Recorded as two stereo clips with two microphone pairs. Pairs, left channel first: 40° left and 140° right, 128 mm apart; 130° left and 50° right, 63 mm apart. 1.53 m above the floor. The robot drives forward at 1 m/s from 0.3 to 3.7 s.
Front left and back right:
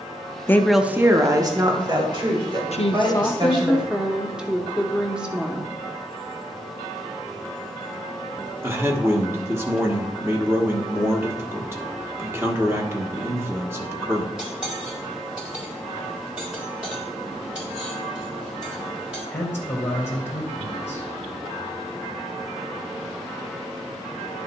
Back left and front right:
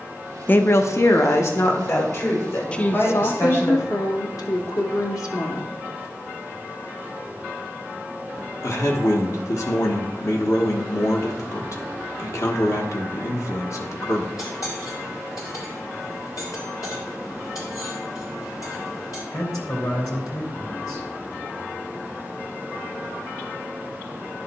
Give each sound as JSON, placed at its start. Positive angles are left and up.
{"t": 0.5, "sound": "a woman speaking", "azimuth_deg": 105, "distance_m": 0.5}
{"t": 2.7, "sound": "a woman speaking", "azimuth_deg": 60, "distance_m": 0.7}
{"t": 8.6, "sound": "a man speaking", "azimuth_deg": 155, "distance_m": 1.1}
{"t": 14.4, "sound": "cutlery clinking", "azimuth_deg": 140, "distance_m": 3.5}
{"t": 19.3, "sound": "a man speaking", "azimuth_deg": 115, "distance_m": 3.0}